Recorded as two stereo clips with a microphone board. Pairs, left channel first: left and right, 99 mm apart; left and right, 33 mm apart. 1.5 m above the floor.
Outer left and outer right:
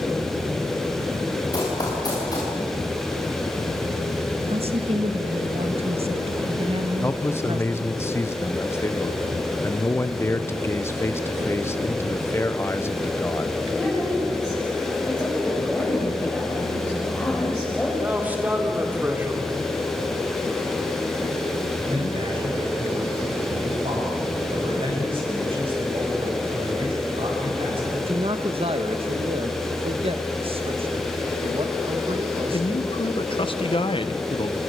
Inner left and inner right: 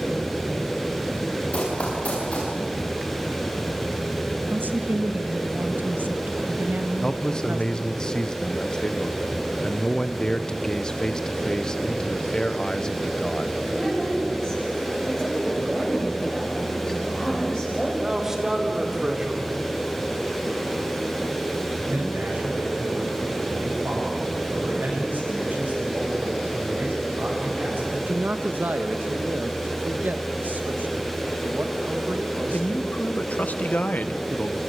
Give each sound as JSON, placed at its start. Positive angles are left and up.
{"t": 1.5, "sound": "running footsteps", "side_deg": 40, "distance_m": 8.0}
{"t": 4.5, "sound": "a woman speaking", "side_deg": -85, "distance_m": 1.8}
{"t": 7.0, "sound": "a man speaking", "side_deg": 25, "distance_m": 1.2}
{"t": 13.7, "sound": "a woman speaking", "side_deg": 10, "distance_m": 7.0}
{"t": 18.0, "sound": "a man speaking", "side_deg": -15, "distance_m": 3.5}
{"t": 21.9, "sound": "a man speaking", "side_deg": -70, "distance_m": 8.5}
{"t": 27.9, "sound": "a man speaking", "side_deg": -70, "distance_m": 1.3}
{"t": 32.5, "sound": "a man speaking", "side_deg": 60, "distance_m": 1.5}